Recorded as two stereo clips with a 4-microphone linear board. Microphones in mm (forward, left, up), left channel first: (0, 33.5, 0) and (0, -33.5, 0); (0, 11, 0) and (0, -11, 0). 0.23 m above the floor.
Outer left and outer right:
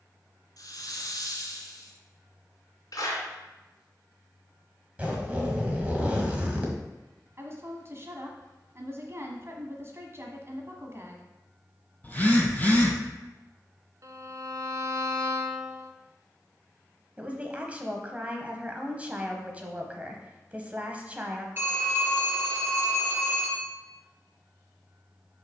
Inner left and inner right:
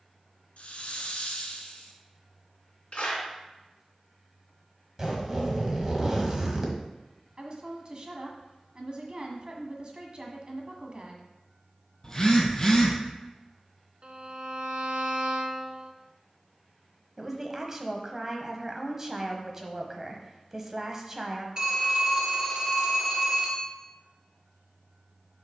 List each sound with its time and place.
0.6 s a hiss: 70° left (ahead or behind), 1.2 m
2.9 s a clap: 60° left (ahead or behind), 2.5 m
5.0 s a zipper: 20° right (ahead or behind), 1.3 m
7.4 s a woman speaking: 40° right (ahead or behind), 1.3 m
12.0 s a phone buzzing: 25° left (ahead or behind), 1.2 m
14.0 s a violin: 55° right (ahead or behind), 0.8 m
17.2 s a woman speaking: 20° right (ahead or behind), 0.9 m
21.6 s a phone ringing: 30° right (ahead or behind), 3 m